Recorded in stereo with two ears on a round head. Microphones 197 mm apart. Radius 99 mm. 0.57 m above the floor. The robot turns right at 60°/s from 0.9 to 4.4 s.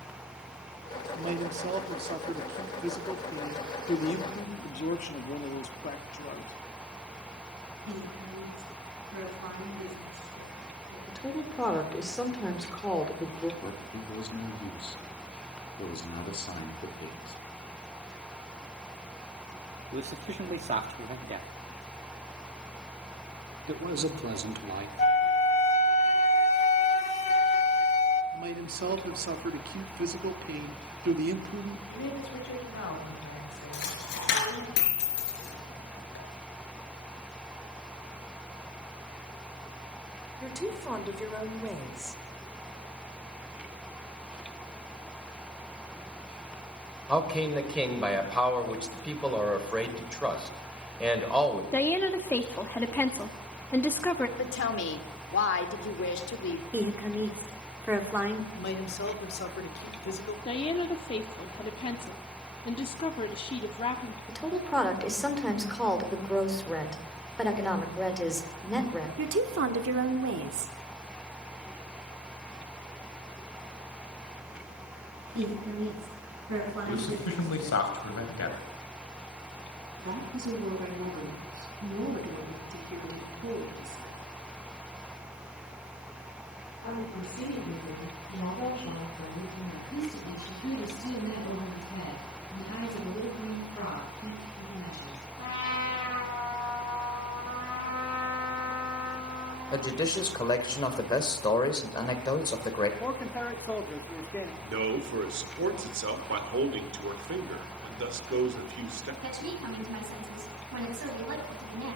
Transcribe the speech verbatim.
May himself have suffered acute physical pain through the imprudent absorption of one of those crack drugs. A total product is sometimes called a Brooklyn. There was no use. There was not a sign of the pigs. It was sufficiently soft to prevent death. It was a pleasant life. Might himself have suffered acute physical pain through the imprudent. You're too fond of your own ways. How came the king by a power which the people are afraid to trust, and always... Diana the Faithful had a pencil, and discovered... But tell me, why did you wish to leave Il Camis for a flying? Might himself have suffered acute physical... Diana the Faithful had a pencil, and discovered a sheet of wrapping... The total product is sometimes called the gross rent, but economic rent is net rent. You're too fond of your own ways. Il Camis. It was sufficiently soft to prevent death. That was a word I never used, nor do I need to hear it employees. I will proceed with Jean Valjean for a little. Instantly she threw the steel net over his head, and the eyes of a little green frog peeped through the meshes. A judicious collection of the best stories and anecdotes of the great war Confederate soldiers in his game. No, for it supports itself by holding to her finger, and thus goes a few steps. Catch me coming to my senses when it's so delightful to be near.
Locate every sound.
1.1 s a man speaking: 105° right, 1.2 m; by 6.5 s 90° left, 1.2 m
7.9 s a woman speaking: 60° right (ahead or behind), 5 m
11.1 s a woman speaking: 5° left (ahead or behind), 1.5 m
13.6 s a man speaking: 25° left (ahead or behind), 1.6 m
19.9 s a man speaking: 30° right (ahead or behind), 0.9 m
23.7 s a man speaking: 45° right (ahead or behind), 1.3 m
25.0 s a flute: 30° left (ahead or behind), 1.4 m
28.3 s a man speaking: 45° right (ahead or behind), 1.1 m
31.9 s a woman speaking: 60° left (ahead or behind), 3.5 m
33.7 s a dropped coin: 55° left (ahead or behind), 4 m
40.4 s a woman speaking: centre (ahead or behind), 1.6 m
47.1 s a man speaking: 5° right (ahead or behind), 2 m
51.7 s a woman speaking: 10° left (ahead or behind), 1.1 m
54.4 s a woman speaking: 55° left (ahead or behind), 1.8 m
56.7 s a woman speaking: 10° right (ahead or behind), 1.7 m
58.5 s a man speaking: 50° left (ahead or behind), 1.5 m
60.5 s a woman speaking: 25° left (ahead or behind), 0.8 m
64.3 s a woman speaking: centre (ahead or behind), 2 m
69.2 s a woman speaking: 60° right (ahead or behind), 1.1 m
75.3 s a woman speaking: 70° right (ahead or behind), 5.5 m
76.8 s a man speaking: 75° left (ahead or behind), 3 m
80.0 s a woman speaking: 40° right (ahead or behind), 5 m
86.8 s a woman speaking: 45° left (ahead or behind), 9.5 m
89.9 s a woman speaking: 20° left (ahead or behind), 9.5 m
95.4 s a trumpet: 55° left (ahead or behind), 5.5 m
99.7 s a man speaking: 20° left (ahead or behind), 1.7 m
103.0 s a man speaking: 10° left (ahead or behind), 1.5 m
104.6 s a man speaking: 55° right (ahead or behind), 1.8 m
109.2 s a woman speaking: 75° right (ahead or behind), 5.5 m